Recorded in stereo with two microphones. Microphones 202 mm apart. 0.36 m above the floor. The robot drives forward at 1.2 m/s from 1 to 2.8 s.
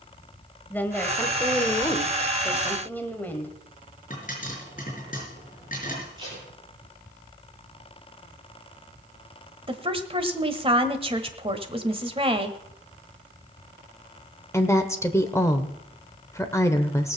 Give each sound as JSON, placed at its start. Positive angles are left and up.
{"t": 0.7, "sound": "a woman speaking", "side_deg": 10, "distance_m": 1.3}
{"t": 4.1, "sound": "a pop", "side_deg": 40, "distance_m": 5.5}
{"t": 6.2, "sound": "tape being pulled", "side_deg": -20, "distance_m": 6.0}
{"t": 9.7, "sound": "a woman speaking", "side_deg": -30, "distance_m": 1.4}
{"t": 14.5, "sound": "a woman speaking", "side_deg": 15, "distance_m": 1.0}